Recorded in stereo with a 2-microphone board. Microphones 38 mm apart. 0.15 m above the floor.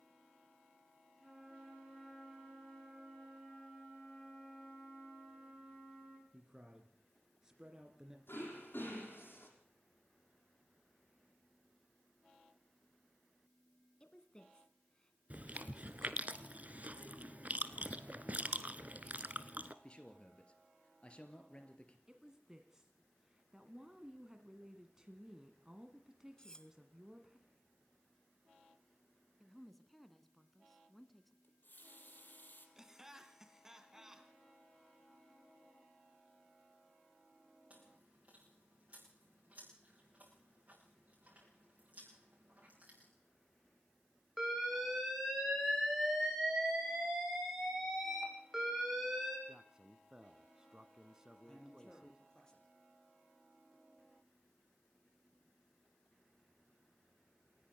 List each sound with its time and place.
1.2 s a flute: centre (ahead or behind), 10 m
6.3 s a man speaking: 20° right (ahead or behind), 2 m
8.3 s throat clearing: 65° left (ahead or behind), 5.5 m
14.0 s a woman speaking: 20° left (ahead or behind), 1.1 m
15.3 s chewing: 45° right (ahead or behind), 1.0 m
19.8 s a man speaking: 30° left (ahead or behind), 3 m
22.1 s a woman speaking: 15° right (ahead or behind), 1.6 m
26.4 s cutlery clinking: 20° left (ahead or behind), 0.8 m
29.4 s a woman speaking: centre (ahead or behind), 1.6 m
31.4 s a running tap: 55° left (ahead or behind), 2.5 m
32.8 s laughter: 15° right (ahead or behind), 1.6 m
37.7 s chewing: 40° right (ahead or behind), 9 m
44.4 s an alarm: 5° right (ahead or behind), 4.5 m
49.5 s a man speaking: 20° right (ahead or behind), 1.1 m
51.5 s a man speaking: 20° left (ahead or behind), 4.5 m